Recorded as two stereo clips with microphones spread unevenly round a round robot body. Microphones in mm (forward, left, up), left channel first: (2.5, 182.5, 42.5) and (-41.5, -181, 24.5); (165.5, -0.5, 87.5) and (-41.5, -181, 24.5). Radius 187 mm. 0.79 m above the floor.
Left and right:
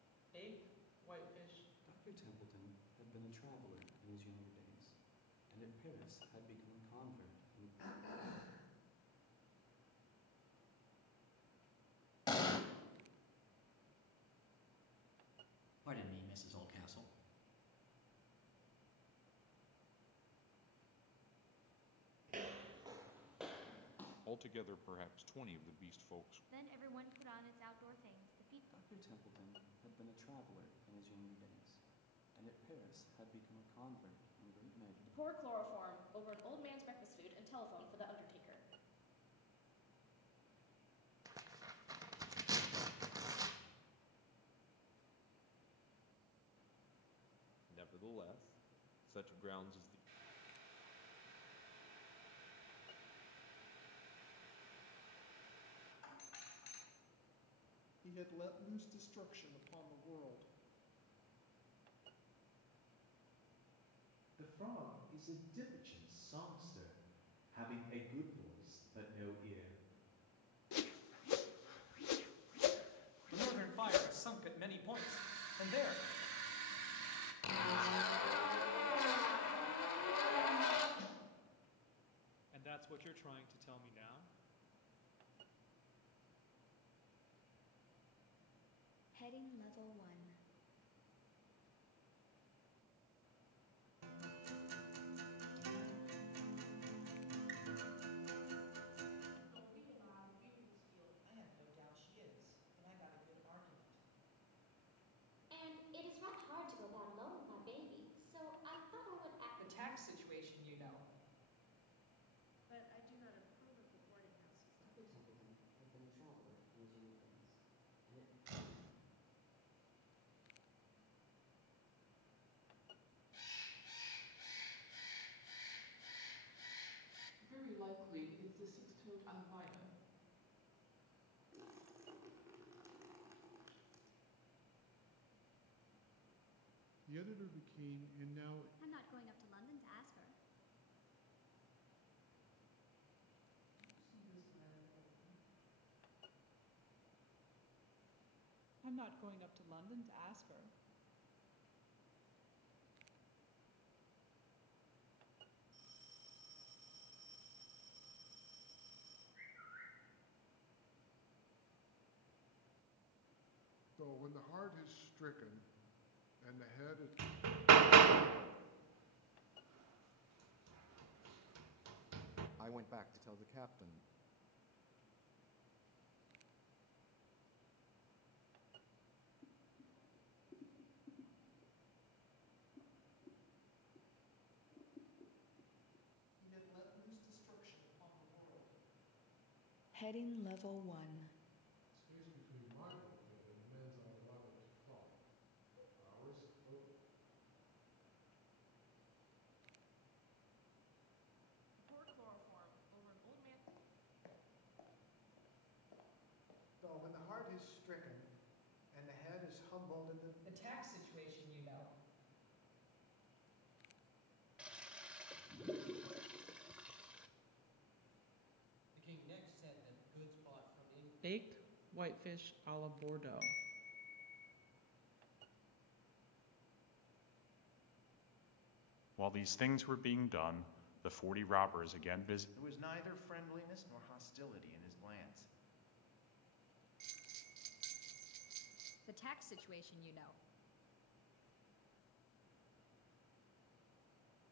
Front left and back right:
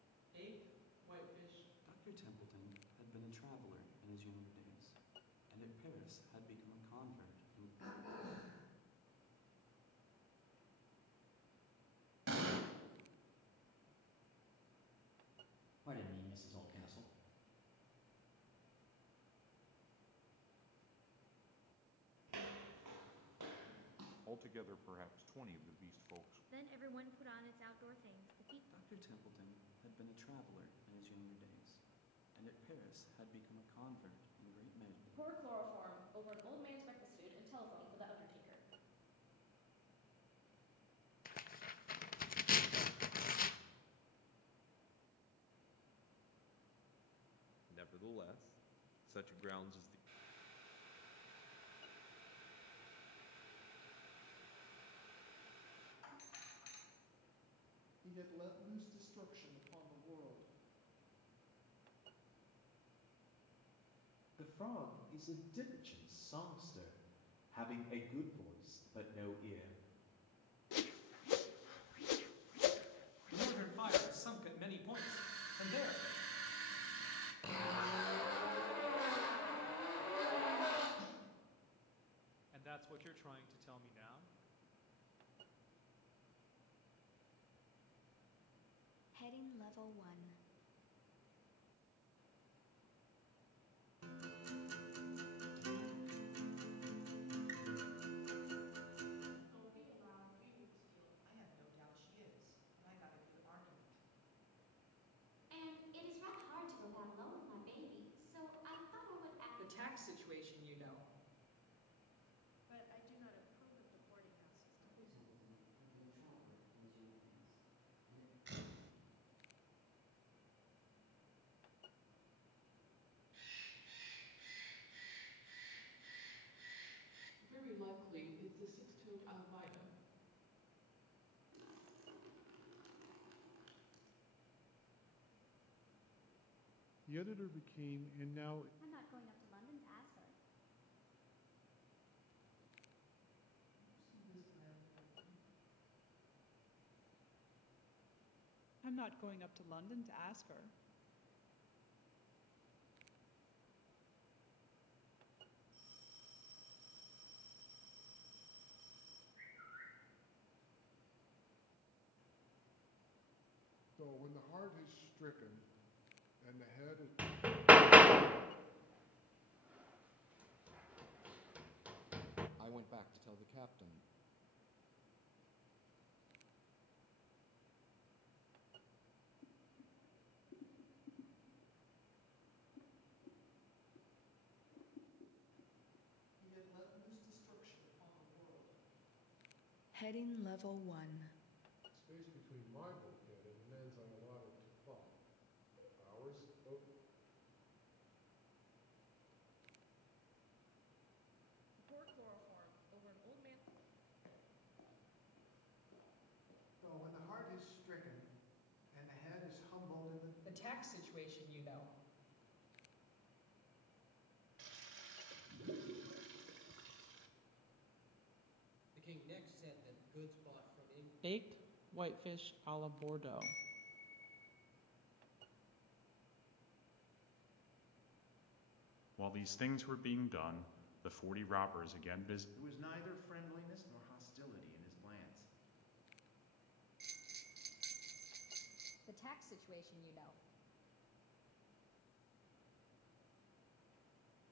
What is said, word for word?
Eight, Whitefish. Doctor Templeton had been a traveler in his younger days, and at Paris had become a convert who Pardon me, Missus Oldcastle. Altogether, perhaps twenty of the beast folks. Then everyone put on its outdoor things to feed them. Doctor Templeton had been a traveler in his younger days, and at Paris had become a convert in great measure. Pour chloroform over an old man's breakfast food and telephone for the undertaker. Nevertheless, such grounds as the He had let loose destruction upon the world. The frog is a diligent songster, having a good voice but no ear. The northern fire is sunk at many points, and there. And that's what you're trying to tell me now? Heading level one. I have no doubt she is, and I got a good argument. And it is rather hard to go that alone with my baby, so I thought I would ask. The tax situation, you know. But I do not approve of the boarding house. Doctor Templeton had been a traveler in his younger days, and it very likely it's the six-toed albino. The editor became, and now... I'm not going up to London to ask her. I'm not going up to London to ask her. So when the heart is stricken and the head is... I went back to tell the captain. He had let loose destruction upon the world. Heading level one. Space between my bulkhead and the men's I allowed it to fall. Ours? Oh. Pour chloroform over an old man. So when the heart is stricken and the head is humbled in the... The tax situation, you know. The king next said that goods bought from England... Baked whitefish a la Bordeaux. While these things were being done, the forty robbers again visited. There was neither friendliness nor hostility in his glance. The tax situation, you know.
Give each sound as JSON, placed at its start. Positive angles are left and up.
{"t": 0.3, "sound": "a woman speaking", "azimuth_deg": 170, "distance_m": 4.5}
{"t": 1.9, "sound": "a man speaking", "azimuth_deg": 15, "distance_m": 1.9}
{"t": 7.8, "sound": "throat clearing", "azimuth_deg": 110, "distance_m": 8.0}
{"t": 12.3, "sound": "an explosion", "azimuth_deg": 160, "distance_m": 1.0}
{"t": 15.8, "sound": "a man speaking", "azimuth_deg": 120, "distance_m": 1.7}
{"t": 22.3, "sound": "footsteps", "azimuth_deg": -160, "distance_m": 1.0}
{"t": 24.3, "sound": "a man speaking", "azimuth_deg": 155, "distance_m": 0.5}
{"t": 26.5, "sound": "a woman speaking", "azimuth_deg": -115, "distance_m": 1.1}
{"t": 28.7, "sound": "a man speaking", "azimuth_deg": 5, "distance_m": 1.6}
{"t": 35.1, "sound": "a woman speaking", "azimuth_deg": 155, "distance_m": 2.5}
{"t": 41.2, "sound": "tearing paper", "azimuth_deg": -20, "distance_m": 0.8}
{"t": 47.7, "sound": "a man speaking", "azimuth_deg": 25, "distance_m": 0.6}
{"t": 50.1, "sound": "boiling", "azimuth_deg": -130, "distance_m": 6.0}
{"t": 56.0, "sound": "a doorbell", "azimuth_deg": 40, "distance_m": 5.0}
{"t": 58.0, "sound": "a woman speaking", "azimuth_deg": 155, "distance_m": 1.3}
{"t": 64.4, "sound": "a man speaking", "azimuth_deg": -35, "distance_m": 2.0}
{"t": 70.7, "sound": "a whoosh", "azimuth_deg": 35, "distance_m": 0.5}
{"t": 73.3, "sound": "a man speaking", "azimuth_deg": 75, "distance_m": 1.9}
{"t": 74.9, "sound": "crushing", "azimuth_deg": -130, "distance_m": 1.6}
{"t": 77.4, "sound": "a zipper", "azimuth_deg": 125, "distance_m": 2.5}
{"t": 81.0, "sound": "a snare drum", "azimuth_deg": 85, "distance_m": 3.5}
{"t": 82.5, "sound": "a man speaking", "azimuth_deg": 150, "distance_m": 1.0}
{"t": 89.1, "sound": "a woman speaking", "azimuth_deg": 20, "distance_m": 1.2}
{"t": 94.0, "sound": "a guitar", "azimuth_deg": -115, "distance_m": 1.5}
{"t": 99.5, "sound": "a woman speaking", "azimuth_deg": -140, "distance_m": 7.0}
{"t": 101.2, "sound": "a man speaking", "azimuth_deg": -170, "distance_m": 4.0}
{"t": 105.5, "sound": "a woman speaking", "azimuth_deg": -175, "distance_m": 3.0}
{"t": 109.6, "sound": "a woman speaking", "azimuth_deg": -105, "distance_m": 3.0}
{"t": 112.7, "sound": "a woman speaking", "azimuth_deg": 25, "distance_m": 2.5}
{"t": 114.8, "sound": "a man speaking", "azimuth_deg": -175, "distance_m": 3.0}
{"t": 118.5, "sound": "a camera shutter", "azimuth_deg": -85, "distance_m": 1.4}
{"t": 123.3, "sound": "a bird", "azimuth_deg": 160, "distance_m": 0.9}
{"t": 127.4, "sound": "a woman speaking", "azimuth_deg": 180, "distance_m": 7.0}
{"t": 131.5, "sound": "a splash", "azimuth_deg": 180, "distance_m": 1.9}
{"t": 137.1, "sound": "a man speaking", "azimuth_deg": -50, "distance_m": 0.6}
{"t": 138.8, "sound": "a woman speaking", "azimuth_deg": 135, "distance_m": 1.1}
{"t": 143.8, "sound": "a man speaking", "azimuth_deg": 40, "distance_m": 5.0}
{"t": 148.8, "sound": "a woman speaking", "azimuth_deg": -30, "distance_m": 0.7}
{"t": 155.7, "sound": "a bell", "azimuth_deg": -165, "distance_m": 9.0}
{"t": 159.3, "sound": "a bird", "azimuth_deg": 180, "distance_m": 6.0}
{"t": 164.0, "sound": "a man speaking", "azimuth_deg": 100, "distance_m": 0.9}
{"t": 167.2, "sound": "hammering", "azimuth_deg": -50, "distance_m": 0.6}
{"t": 172.6, "sound": "a man speaking", "azimuth_deg": -170, "distance_m": 0.6}
{"t": 179.4, "sound": "boiling", "azimuth_deg": 5, "distance_m": 1.6}
{"t": 186.4, "sound": "a woman speaking", "azimuth_deg": 60, "distance_m": 6.0}
{"t": 189.9, "sound": "a woman speaking", "azimuth_deg": 30, "distance_m": 0.7}
{"t": 191.9, "sound": "a man speaking", "azimuth_deg": -55, "distance_m": 3.0}
{"t": 195.8, "sound": "a cowbell", "azimuth_deg": 125, "distance_m": 10.0}
{"t": 201.8, "sound": "a woman speaking", "azimuth_deg": -115, "distance_m": 1.6}
{"t": 203.7, "sound": "footsteps", "azimuth_deg": 60, "distance_m": 2.0}
{"t": 206.8, "sound": "a man speaking", "azimuth_deg": 70, "distance_m": 2.5}
{"t": 210.4, "sound": "a woman speaking", "azimuth_deg": -25, "distance_m": 3.5}
{"t": 214.6, "sound": "a toilet flushing", "azimuth_deg": 175, "distance_m": 0.5}
{"t": 218.9, "sound": "a man speaking", "azimuth_deg": -85, "distance_m": 3.0}
{"t": 221.2, "sound": "a woman speaking", "azimuth_deg": -130, "distance_m": 0.6}
{"t": 223.4, "sound": "a chime", "azimuth_deg": 40, "distance_m": 4.5}
{"t": 229.2, "sound": "a man speaking", "azimuth_deg": 80, "distance_m": 0.6}
{"t": 232.6, "sound": "a man speaking", "azimuth_deg": 95, "distance_m": 1.3}
{"t": 237.0, "sound": "a bell", "azimuth_deg": -80, "distance_m": 0.8}
{"t": 239.1, "sound": "a woman speaking", "azimuth_deg": 130, "distance_m": 0.7}